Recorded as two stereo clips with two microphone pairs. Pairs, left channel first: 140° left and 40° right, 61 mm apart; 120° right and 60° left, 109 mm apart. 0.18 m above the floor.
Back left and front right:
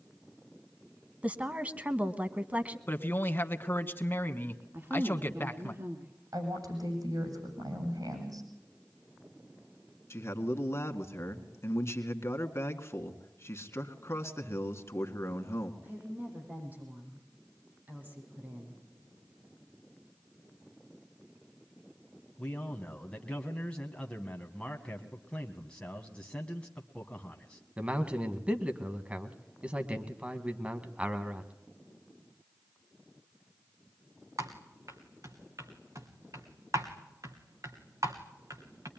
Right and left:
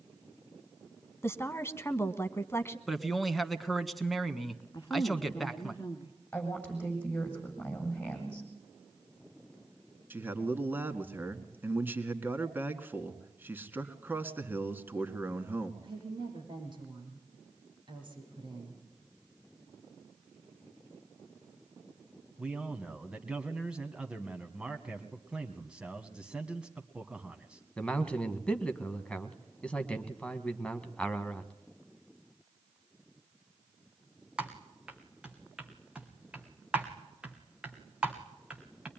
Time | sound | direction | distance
1.2 | a woman speaking | 80° right | 1.3 m
2.9 | a man speaking | 150° left | 1.4 m
4.7 | a woman speaking | 70° right | 1.7 m
6.3 | a woman speaking | 45° right | 8 m
10.1 | a man speaking | 125° left | 2.0 m
15.8 | a woman speaking | 15° left | 9 m
22.4 | a man speaking | 120° left | 1.5 m
27.8 | a man speaking | 55° right | 1.5 m
34.4 | typing on a keyboard | 20° right | 3 m